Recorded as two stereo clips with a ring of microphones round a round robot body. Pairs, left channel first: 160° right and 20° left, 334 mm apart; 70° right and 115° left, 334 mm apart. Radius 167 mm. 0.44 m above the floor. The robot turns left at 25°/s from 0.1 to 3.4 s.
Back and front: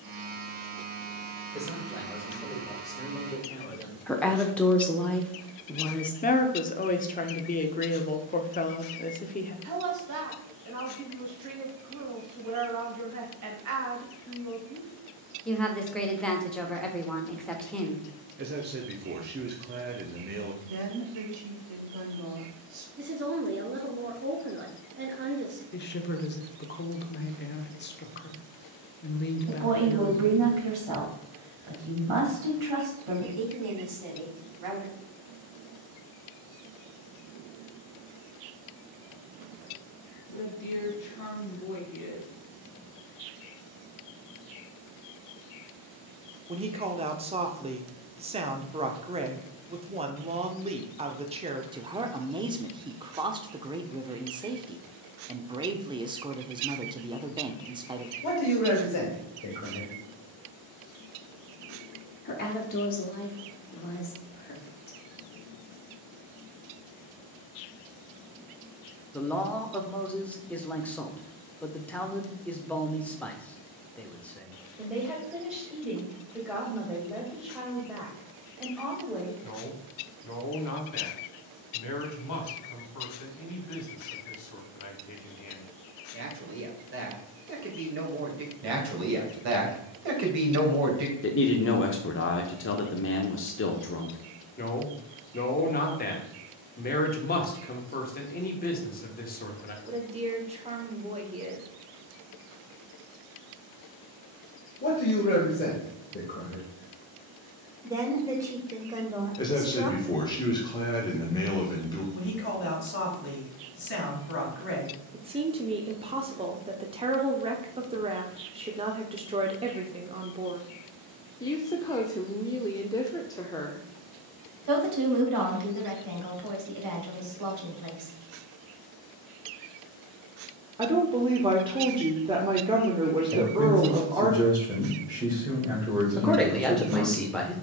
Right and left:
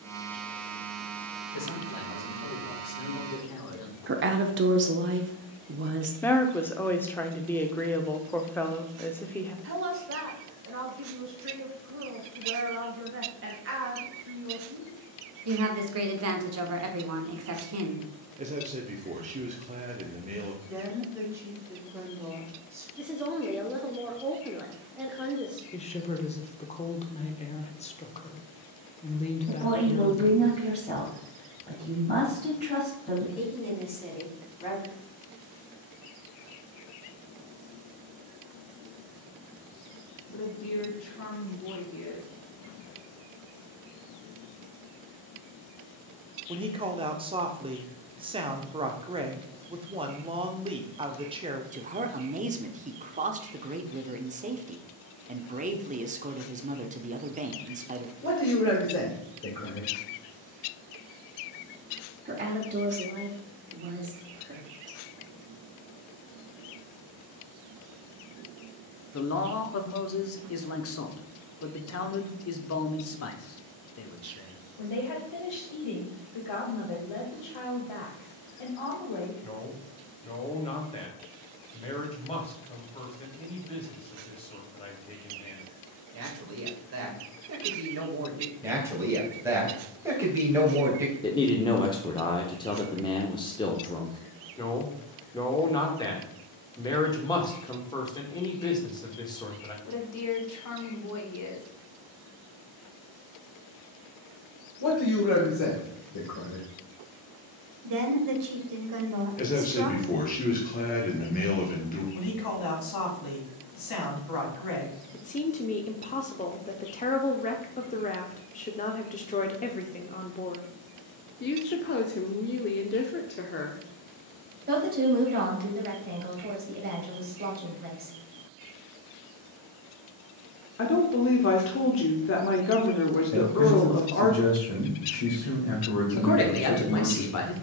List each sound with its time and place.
1.5 s a man speaking: 45° right, 2 m; by 4.0 s 90° right, 2 m
4.1 s a woman speaking: 120° left, 0.8 m
6.2 s a woman speaking: 145° right, 0.7 m
9.6 s a woman speaking: 60° left, 2.5 m
15.4 s a woman speaking: 115° left, 1.3 m
18.4 s a man speaking: 60° left, 0.9 m
20.6 s a woman speaking: 30° left, 2.0 m
23.0 s a woman speaking: 30° left, 1.0 m
25.7 s a woman speaking: 125° right, 0.9 m
29.5 s a woman speaking: 5° left, 3.5 m
33.4 s a woman speaking: 5° left, 3 m
40.3 s a woman speaking: 120° right, 3.5 m
46.5 s a man speaking: 65° left, 0.8 m
51.7 s a man speaking: 80° left, 0.7 m
58.2 s a man speaking: 115° right, 2.5 m
62.2 s a woman speaking: 165° left, 1.3 m
69.1 s a man speaking: 75° right, 1.0 m
74.8 s a woman speaking: 65° right, 1.8 m
79.4 s a man speaking: 140° right, 2 m
86.1 s a man speaking: 70° left, 2.5 m
88.6 s a man speaking: 30° left, 2.5 m
91.2 s a man speaking: 135° right, 0.8 m
94.6 s a man speaking: 135° right, 1.4 m
99.8 s a woman speaking: 45° right, 1.6 m
104.8 s a man speaking: 95° right, 1.7 m
107.8 s a woman speaking: 100° left, 1.7 m
109.4 s a man speaking: 95° right, 1.2 m
112.1 s a man speaking: 100° right, 3 m
115.1 s a woman speaking: 30° right, 0.7 m
121.4 s a woman speaking: 90° right, 0.8 m
124.7 s a woman speaking: 50° left, 2.5 m
130.8 s a woman speaking: 45° right, 1.1 m
133.3 s a man speaking: 55° right, 2 m
136.2 s a man speaking: 70° right, 1.1 m